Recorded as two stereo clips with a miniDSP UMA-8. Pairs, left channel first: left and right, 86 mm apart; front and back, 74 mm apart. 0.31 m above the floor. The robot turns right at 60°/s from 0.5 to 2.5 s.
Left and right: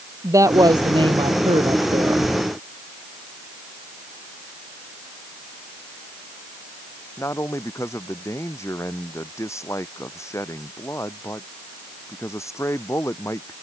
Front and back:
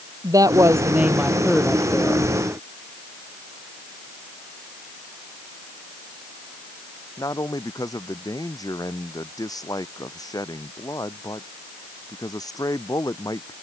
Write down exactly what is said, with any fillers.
That was the name I heard up there. Not only because of the danger and the dislike of shedding blood, but because a stray bullet might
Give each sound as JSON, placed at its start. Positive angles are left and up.
{"t": 0.2, "sound": "a woman speaking", "azimuth_deg": -140}
{"t": 7.2, "sound": "a man speaking", "azimuth_deg": 35}